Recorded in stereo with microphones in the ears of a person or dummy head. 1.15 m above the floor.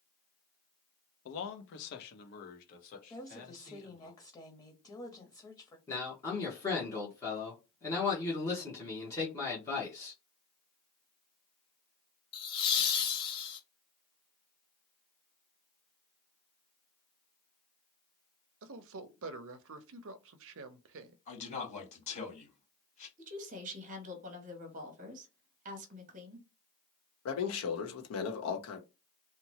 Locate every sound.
1.2 s a man speaking: 70° left (ahead or behind), 0.6 m; by 4.1 s 45° left (ahead or behind), 2.0 m
3.1 s a woman speaking: 20° left (ahead or behind), 0.9 m
5.9 s a man speaking: 15° left (ahead or behind), 1.0 m
12.3 s laughter: 30° left (ahead or behind), 1.3 m
18.6 s a man speaking: 75° right (ahead or behind), 0.5 m
21.3 s a man speaking: 40° left (ahead or behind), 2 m
23.2 s a woman speaking: 40° right (ahead or behind), 0.7 m
27.2 s a man speaking: 85° left, 0.9 m